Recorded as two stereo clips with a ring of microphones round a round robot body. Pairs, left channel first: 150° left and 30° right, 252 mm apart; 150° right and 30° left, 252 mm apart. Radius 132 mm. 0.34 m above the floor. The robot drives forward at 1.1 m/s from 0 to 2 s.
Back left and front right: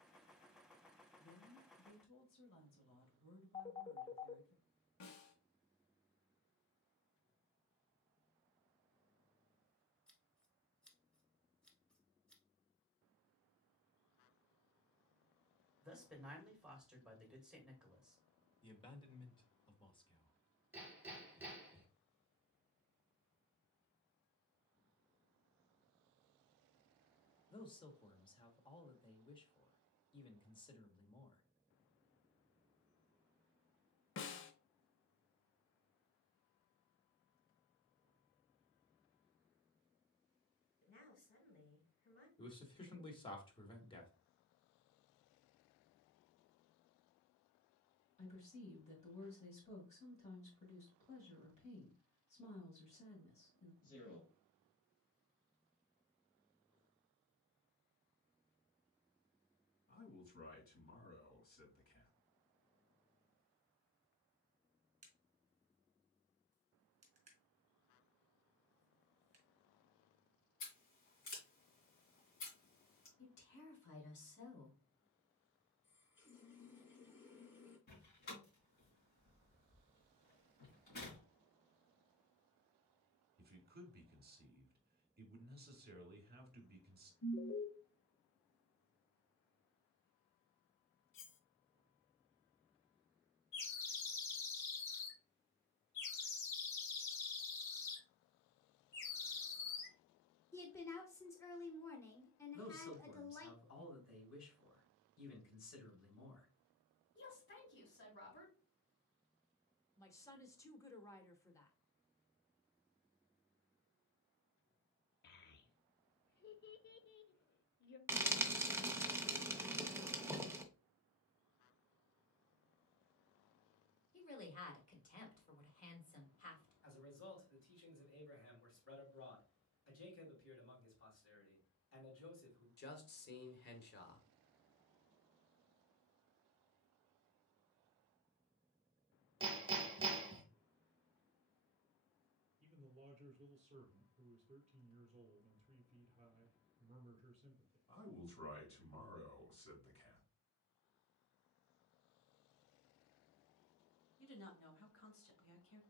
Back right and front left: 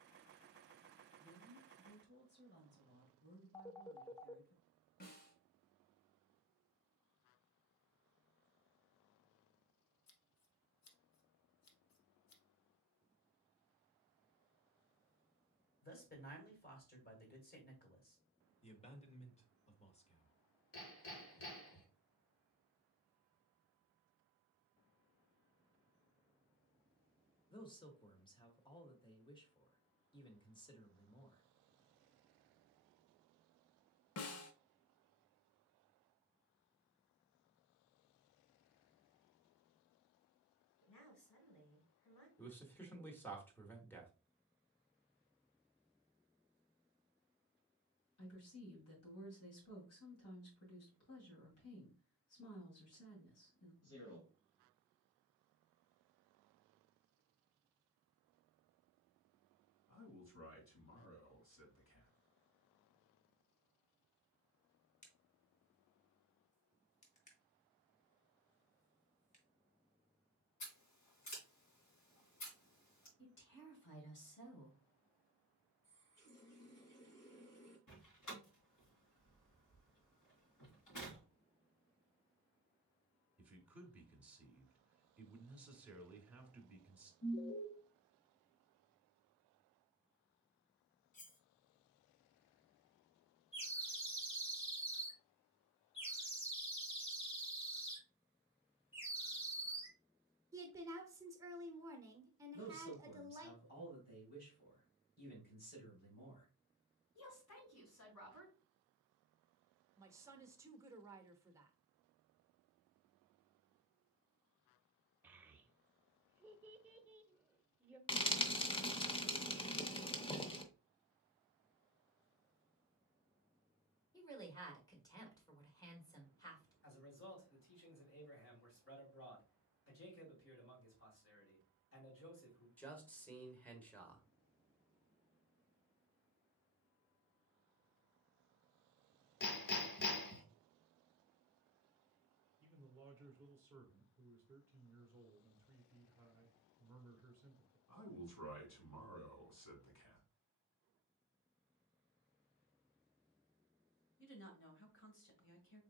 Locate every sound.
1.2 s a woman speaking: 150° left, 0.8 m; by 4.5 s 170° left, 1.4 m
3.5 s a phone ringing: 160° left, 0.6 m
5.0 s a snare drum: 155° left, 1.1 m
10.1 s scissors: 125° right, 0.9 m
15.8 s a man speaking: 115° right, 1.9 m
18.6 s a man speaking: 165° right, 0.9 m
20.7 s hammering: 110° right, 2.5 m
27.5 s a man speaking: straight behind, 1.0 m
34.2 s a snare drum: 170° right, 0.6 m
40.8 s a woman speaking: 155° right, 3 m
42.4 s a man speaking: 145° left, 1.1 m
48.2 s a woman speaking: 150° right, 2 m
53.8 s a man speaking: 155° right, 2 m
59.9 s a man speaking: straight behind, 3.5 m
65.0 s a crack: 90° right, 1.6 m
70.6 s scissors: 170° right, 2.5 m
73.2 s a woman speaking: straight behind, 2.5 m
75.8 s a running tap: 165° right, 2.5 m
77.9 s a door slam: 160° right, 2.5 m
83.4 s a man speaking: 50° right, 1.3 m
87.2 s an alarm: 175° left, 0.9 m
91.1 s cutlery clinking: 160° left, 0.7 m
93.5 s a bird: 140° left, 1.9 m
100.5 s a woman speaking: 90° left, 0.8 m
102.5 s a man speaking: 165° left, 2.5 m
107.2 s a woman speaking: 165° right, 3.5 m
110.0 s a woman speaking: 90° left, 0.9 m
115.2 s a child speaking: 110° left, 0.6 m
118.1 s frying: 100° right, 0.6 m
124.1 s a woman speaking: 150° left, 1.6 m
126.8 s a man speaking: straight behind, 3 m
132.8 s a man speaking: 130° left, 1.1 m
139.4 s hammering: 100° right, 1.1 m
142.6 s a man speaking: 40° right, 1.6 m
147.9 s a man speaking: 145° right, 2.5 m
154.2 s a woman speaking: 175° left, 1.6 m